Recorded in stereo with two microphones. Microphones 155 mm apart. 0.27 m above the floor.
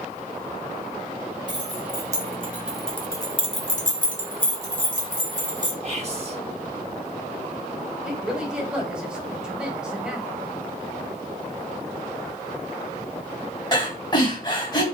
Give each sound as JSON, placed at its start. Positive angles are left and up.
{"t": 1.5, "sound": "keys jangling", "side_deg": -30, "distance_m": 1.8}
{"t": 5.8, "sound": "whispering", "side_deg": -45, "distance_m": 2.0}
{"t": 8.0, "sound": "a woman speaking", "side_deg": -5, "distance_m": 1.7}
{"t": 13.7, "sound": "breathing", "side_deg": 30, "distance_m": 1.9}